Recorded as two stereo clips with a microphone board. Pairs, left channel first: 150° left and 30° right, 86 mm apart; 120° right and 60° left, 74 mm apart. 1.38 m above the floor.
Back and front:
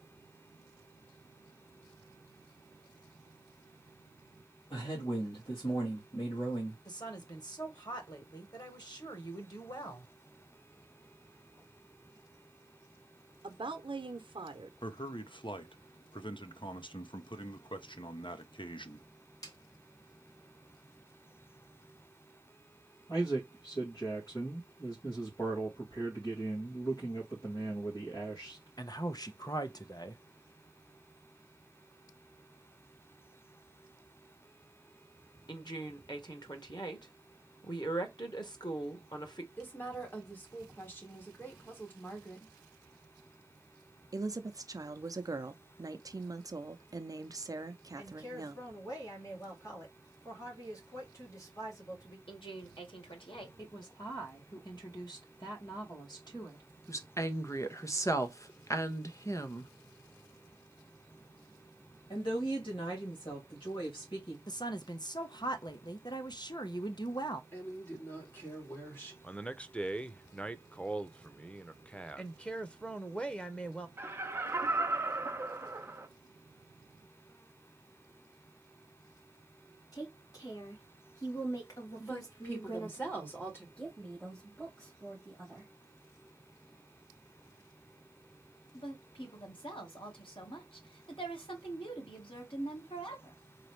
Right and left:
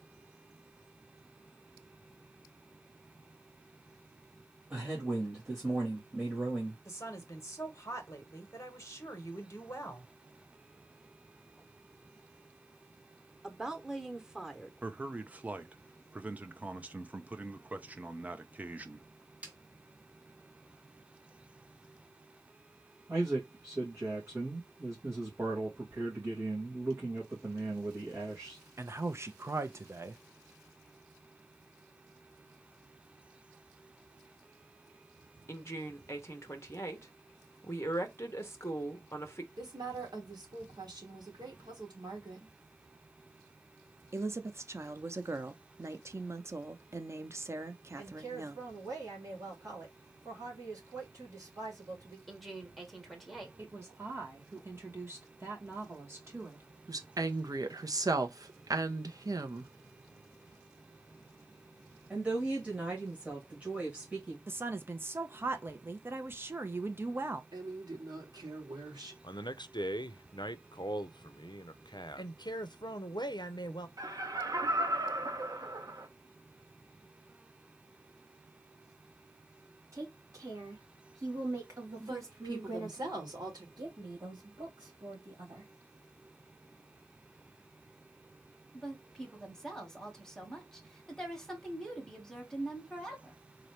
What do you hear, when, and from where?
4.7 s a man speaking: 135° left, 2.0 m
6.8 s a woman speaking: 170° right, 1.4 m
13.4 s a woman speaking: 20° right, 0.7 m
14.8 s a man speaking: 130° left, 0.7 m
19.4 s a snare drum: 125° left, 1.2 m
23.1 s a man speaking: 110° left, 1.9 m
28.8 s a man speaking: 110° left, 0.7 m
35.5 s a woman speaking: 175° right, 1.1 m
39.6 s a woman speaking: 85° left, 2 m
44.1 s a woman speaking: 15° left, 0.6 m
48.0 s a woman speaking: 100° left, 2.5 m
52.3 s a woman speaking: 150° left, 1.6 m
53.6 s a woman speaking: 115° left, 2 m
56.9 s a woman speaking: 100° left, 0.8 m
62.1 s a woman speaking: 135° left, 2 m
64.5 s a woman speaking: 120° left, 0.7 m
67.5 s a woman speaking: 85° left, 2.5 m
69.2 s a man speaking: 135° right, 0.5 m
72.2 s a woman speaking: 130° right, 0.6 m
74.0 s laughter: 35° left, 0.9 m
79.9 s a woman speaking: 105° left, 2 m
82.0 s a woman speaking: 85° left, 2.5 m
83.8 s a woman speaking: 70° left, 2 m
88.7 s a woman speaking: 155° left, 1.7 m